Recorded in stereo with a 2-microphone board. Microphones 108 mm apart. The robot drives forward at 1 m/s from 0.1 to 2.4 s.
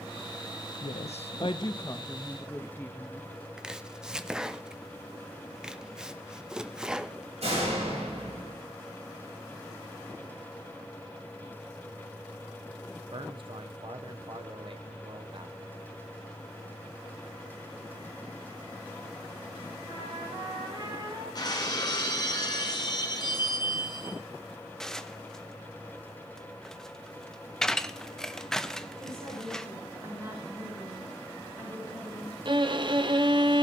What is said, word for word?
Yes, I do comprehend a great deal. Burns drawing farther and farther away from the world map.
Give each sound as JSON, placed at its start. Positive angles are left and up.
{"t": 0.8, "sound": "a woman speaking", "side_deg": 60, "distance_m": 0.6}
{"t": 3.6, "sound": "chopping", "side_deg": -5, "distance_m": 0.6}
{"t": 7.4, "sound": "a door slam", "side_deg": -75, "distance_m": 5.0}
{"t": 13.1, "sound": "a man speaking", "side_deg": -50, "distance_m": 1.0}
{"t": 19.9, "sound": "a trumpet", "side_deg": -45, "distance_m": 5.5}
{"t": 21.4, "sound": "breaking glass", "side_deg": 40, "distance_m": 1.6}
{"t": 24.8, "sound": "dishes clattering", "side_deg": 5, "distance_m": 0.5}
{"t": 29.0, "sound": "a woman speaking", "side_deg": -35, "distance_m": 5.5}
{"t": 32.5, "sound": "a violin", "side_deg": -45, "distance_m": 0.6}